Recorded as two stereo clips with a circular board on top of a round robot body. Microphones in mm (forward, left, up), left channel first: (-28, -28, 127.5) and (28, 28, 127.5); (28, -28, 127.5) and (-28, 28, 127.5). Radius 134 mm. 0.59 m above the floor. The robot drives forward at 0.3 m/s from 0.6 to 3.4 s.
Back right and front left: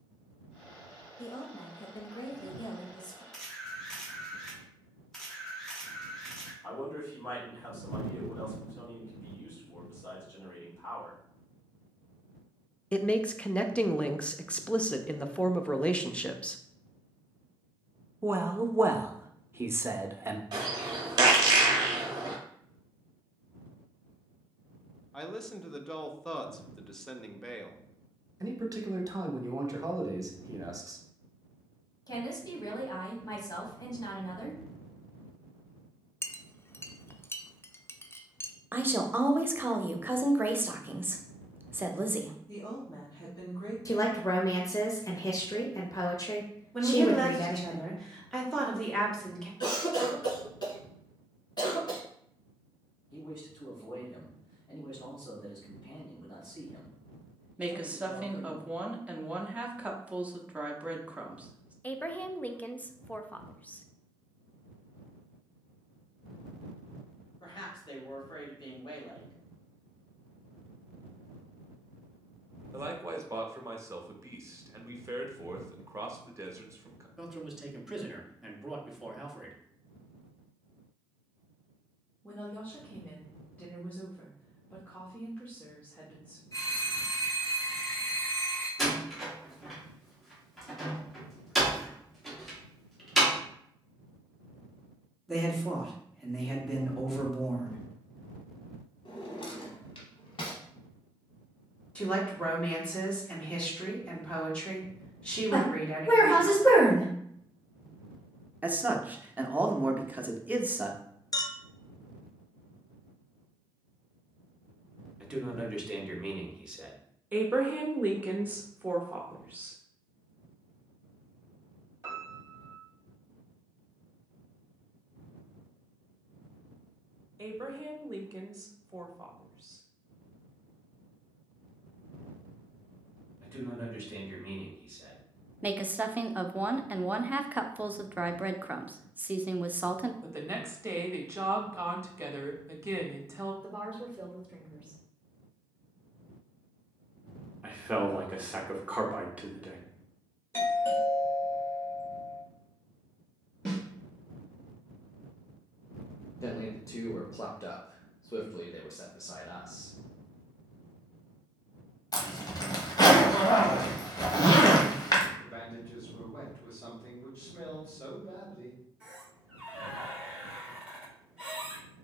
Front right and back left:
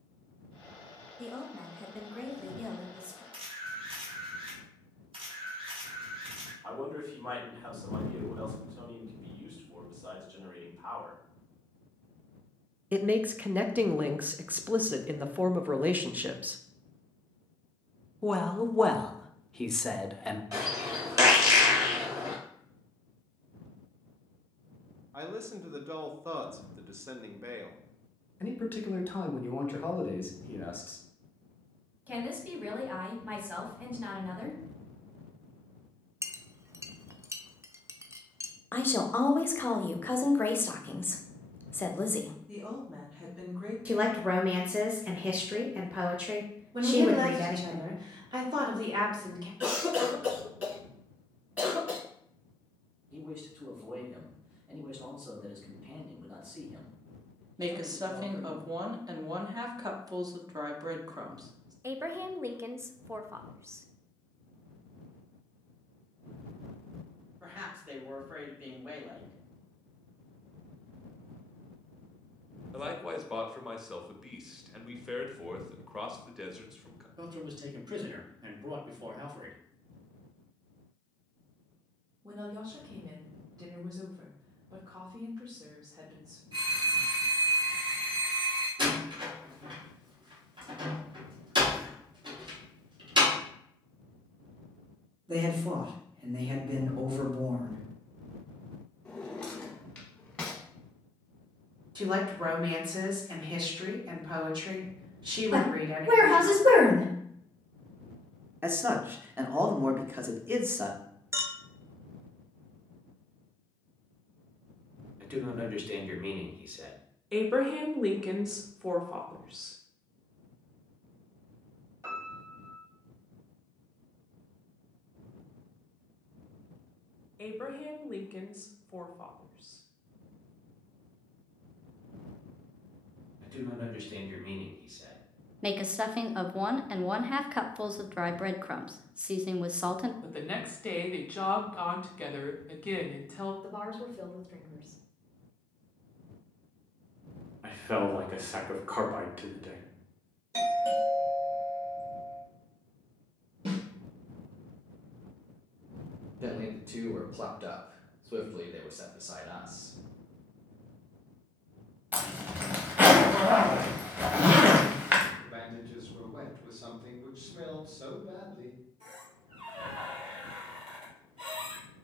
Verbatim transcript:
The old man had been gravely ill and was... I wonder if you might have some idea what else plutonium can be used for besides generating power. It makes connecting links explicit in the form of relationships. Well, well, he said, and... I listened to the dull thuds of the descending bale. Any particular time when you want your holidays, he asks. Can this be really I, myself, and not another? I shall always call you Cousin Greystockings, said Lizzie. The old man had been great. She liked romances and history and poetry. When she we left each other, I thought of the absent He wished to avoid him, and he wished also that his companion would not see him. Make a stuffing of one and one half cupfuls of dry breadcrumbs. Abraham Lincoln's forefathers. Perhaps they were afraid of being waylaid. I likewise bought for myself a beast, and we fared forth and crossed the deserts from... Gunther was taken prisoner and brought before Alfred. When Alyosha came in, dinner was over, but coffee and preserves had been served. They had fought, and they had been overborne. She liked romances and history and poetry. She would read anything. Warehouses burn! As such, and all the more because it is such. I do not understand your meaning, he said. Abraham Lincoln's forefathers. Abraham Lincoln's forefathers. I do not understand your meaning, he said. Make a stuffing of one and one half cupfuls of dry breadcrumbs, seasoning with salt and... But the next day they jogged on together again until... The bars were filled with drinkers. I fell like a sack of carbide to the deck. Gently the two were plucked up. Swiftly they were set beside us. The bandages were wet with something which smelled so badly.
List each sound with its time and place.
1.2 s a woman speaking: 125° right, 1.0 m; by 3.2 s 150° right, 1.3 m
3.3 s a camera shutter: 140° left, 0.9 m
6.6 s a man speaking: 165° left, 2 m
12.9 s a man speaking: 170° left, 0.6 m
18.2 s a man speaking: 35° left, 0.6 m
20.5 s a bird: 85° left, 1.0 m
25.1 s a man speaking: 145° left, 0.7 m
28.4 s a man speaking: 15° left, 0.9 m
32.1 s a woman speaking: 160° right, 1.3 m
36.2 s a clink: 175° left, 0.5 m
38.7 s a woman speaking: straight ahead, 0.7 m
42.5 s a woman speaking: 150° right, 1.7 m
43.9 s a woman speaking: 155° right, 0.7 m
46.7 s a woman speaking: 140° left, 1.6 m
49.6 s a cough: 160° right, 2.5 m
53.1 s a man speaking: 170° right, 2.0 m
57.6 s a woman speaking: 115° left, 0.9 m
61.8 s a woman speaking: 165° left, 0.6 m
67.4 s a woman speaking: 160° right, 2.5 m
72.7 s a man speaking: 55° left, 1.0 m
77.2 s a man speaking: 130° left, 1.2 m
82.2 s a woman speaking: 155° left, 1.2 m
86.5 s a phone ringing: 170° left, 1.2 m
88.8 s a door slam: 135° left, 1.3 m
95.3 s a man speaking: 135° left, 1.4 m
99.0 s a drawer: 125° right, 0.5 m
102.0 s a woman speaking: 150° left, 1.7 m
105.5 s a woman speaking: 155° left, 2 m
108.6 s a man speaking: 95° left, 0.9 m
111.3 s a clink: 170° right, 0.5 m
115.2 s a man speaking: 110° left, 1.2 m
117.3 s a woman speaking: 60° left, 0.9 m
122.0 s a piano: 95° left, 1.5 m
127.4 s a woman speaking: 15° left, 0.8 m
133.4 s a man speaking: 105° left, 2 m
135.6 s a woman speaking: 80° left, 0.6 m
140.2 s a woman speaking: 15° left, 1.0 m
143.6 s a woman speaking: 90° left, 1.3 m
147.6 s a man speaking: 95° left, 1.1 m
150.5 s a doorbell: 170° left, 1.5 m
153.7 s a snare drum: 140° left, 1.6 m
156.4 s a man speaking: 170° right, 0.8 m
162.1 s a zipper: 160° right, 1.1 m
165.4 s a man speaking: 160° left, 1.8 m
169.0 s a squeak: 120° left, 1.5 m